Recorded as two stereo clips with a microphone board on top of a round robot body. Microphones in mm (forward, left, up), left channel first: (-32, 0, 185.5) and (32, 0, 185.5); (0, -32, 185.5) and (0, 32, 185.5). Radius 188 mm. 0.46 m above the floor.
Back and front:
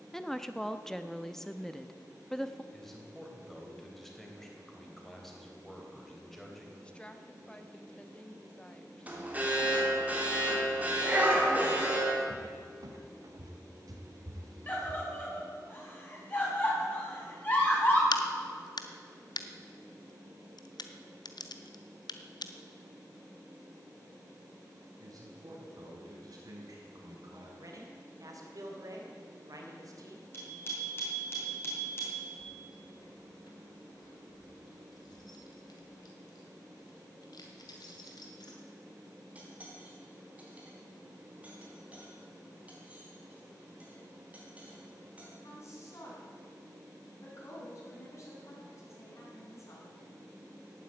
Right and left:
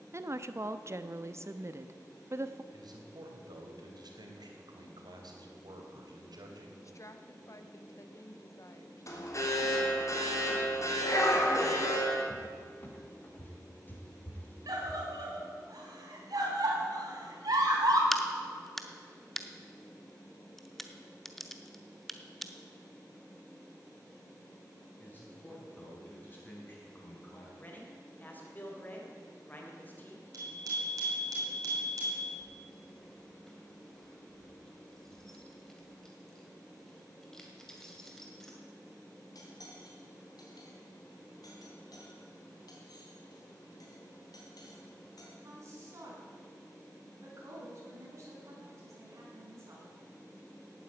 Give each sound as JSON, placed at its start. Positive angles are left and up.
{"t": 0.1, "sound": "a woman speaking", "azimuth_deg": 100, "distance_m": 1.1}
{"t": 2.7, "sound": "a man speaking", "azimuth_deg": 95, "distance_m": 3.0}
{"t": 6.8, "sound": "a woman speaking", "azimuth_deg": -110, "distance_m": 1.5}
{"t": 9.1, "sound": "an alarm", "azimuth_deg": -65, "distance_m": 3.5}
{"t": 12.3, "sound": "a cupboard door", "azimuth_deg": -30, "distance_m": 2.0}
{"t": 14.7, "sound": "a scream", "azimuth_deg": 120, "distance_m": 5.0}
{"t": 18.1, "sound": "a crack", "azimuth_deg": 180, "distance_m": 1.1}
{"t": 25.0, "sound": "a man speaking", "azimuth_deg": -30, "distance_m": 4.5}
{"t": 27.6, "sound": "a man speaking", "azimuth_deg": -30, "distance_m": 3.5}
{"t": 30.3, "sound": "a bicycle bell", "azimuth_deg": 125, "distance_m": 5.0}
{"t": 32.4, "sound": "keys jangling", "azimuth_deg": -175, "distance_m": 2.5}
{"t": 39.4, "sound": "cutlery clinking", "azimuth_deg": -70, "distance_m": 3.0}
{"t": 45.4, "sound": "a woman speaking", "azimuth_deg": 135, "distance_m": 5.5}